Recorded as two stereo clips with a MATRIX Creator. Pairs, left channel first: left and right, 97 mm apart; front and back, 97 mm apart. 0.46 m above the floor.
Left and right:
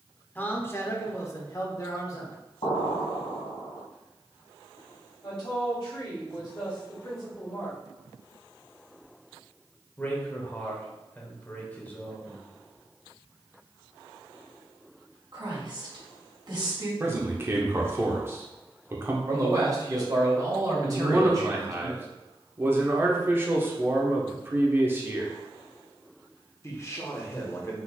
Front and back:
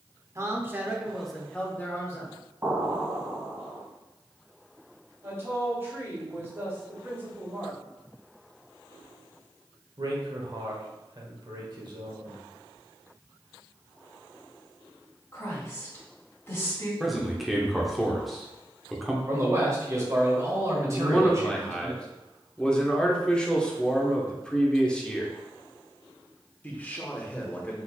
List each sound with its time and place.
0.3 s a man speaking: 150° left, 0.8 m; by 2.3 s 45° left, 1.0 m
2.6 s an explosion: 115° left, 1.1 m
5.2 s a woman speaking: 125° left, 1.9 m
10.0 s a man speaking: 160° left, 1.3 m
15.3 s a woman speaking: 60° right, 2.0 m
17.0 s a man speaking: 90° right, 0.8 m
19.3 s a man speaking: 130° right, 1.9 m
20.9 s a man speaking: 65° right, 0.8 m
26.6 s a man speaking: 60° left, 1.0 m